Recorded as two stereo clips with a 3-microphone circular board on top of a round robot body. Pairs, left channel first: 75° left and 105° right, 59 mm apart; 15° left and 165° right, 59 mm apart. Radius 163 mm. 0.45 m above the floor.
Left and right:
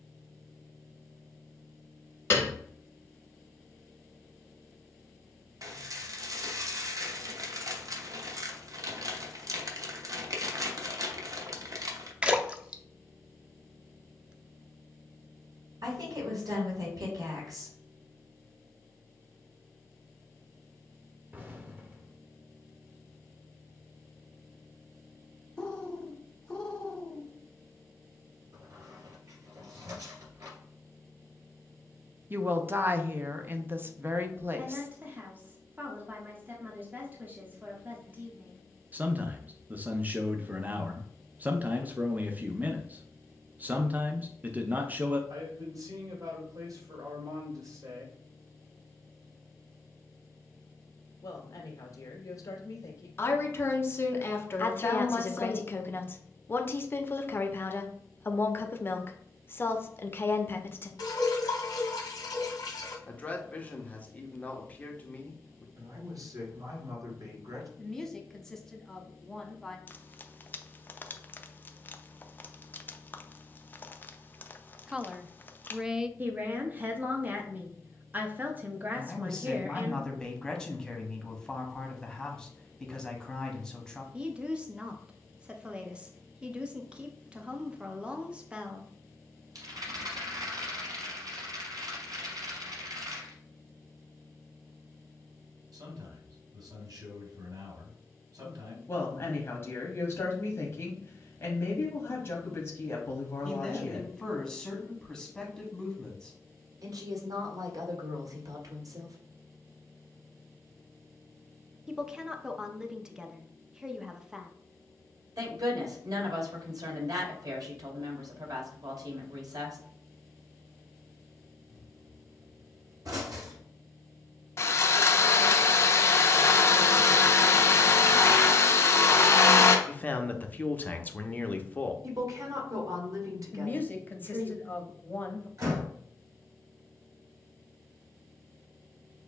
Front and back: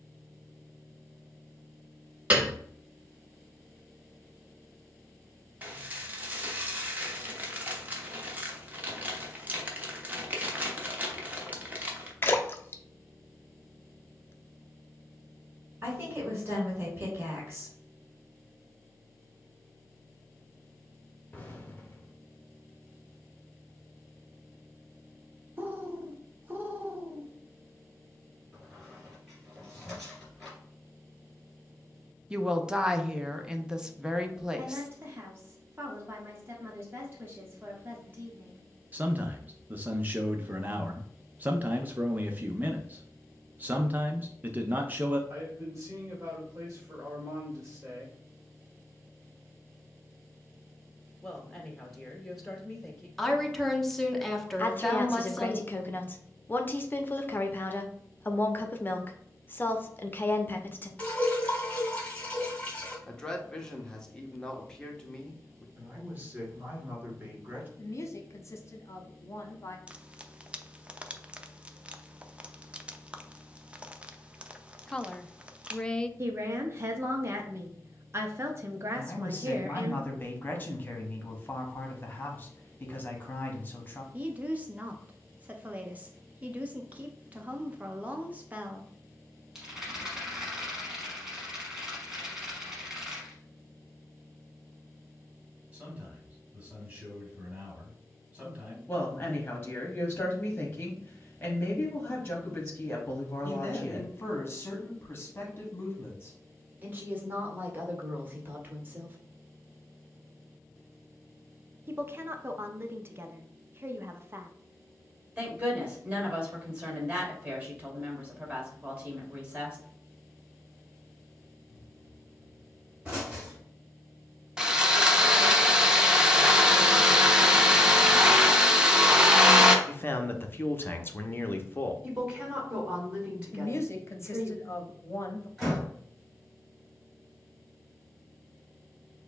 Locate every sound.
2.3 s a piano: 130° left, 0.8 m
5.6 s dishes clattering: 105° right, 1.1 m
12.2 s a splash: 35° right, 0.7 m
15.8 s a woman speaking: 105° right, 2.5 m
21.3 s an explosion: 45° right, 1.0 m
25.6 s a bird: 150° left, 1.0 m
28.5 s a squeak: 75° right, 3 m
32.3 s a woman speaking: 95° right, 0.9 m
34.6 s a woman speaking: 145° right, 1.4 m
38.9 s a man speaking: 135° right, 0.7 m
45.3 s a man speaking: 100° right, 1.9 m
51.2 s a woman speaking: 100° left, 1.8 m
53.2 s a woman speaking: 100° left, 1.2 m
54.6 s a woman speaking: 50° left, 1.0 m
61.0 s dripping: 90° left, 2 m
63.1 s a man speaking: 75° left, 1.3 m
65.8 s a man speaking: 105° right, 2.5 m
67.8 s a woman speaking: 5° right, 1.1 m
69.9 s frying: 130° left, 0.7 m
74.9 s a woman speaking: 40° right, 0.7 m
76.2 s a woman speaking: 155° right, 0.8 m
79.0 s a man speaking: 5° left, 1.4 m
84.1 s a woman speaking: 155° right, 0.8 m
89.5 s a rattle: 80° right, 0.9 m
95.7 s a man speaking: 95° right, 3 m
98.9 s a woman speaking: 65° left, 1.6 m
103.5 s a man speaking: 5° right, 1.5 m
106.8 s a woman speaking: 105° right, 1.6 m
111.9 s a woman speaking: straight behind, 0.8 m
115.4 s a woman speaking: 90° right, 2.5 m
121.7 s a pop: 95° right, 2.5 m
124.6 s sawing: 120° left, 0.8 m
129.9 s a man speaking: 30° left, 0.9 m
132.0 s a woman speaking: 95° right, 2 m
133.5 s a woman speaking: 25° left, 1.0 m
135.6 s a door slam: 75° right, 2.5 m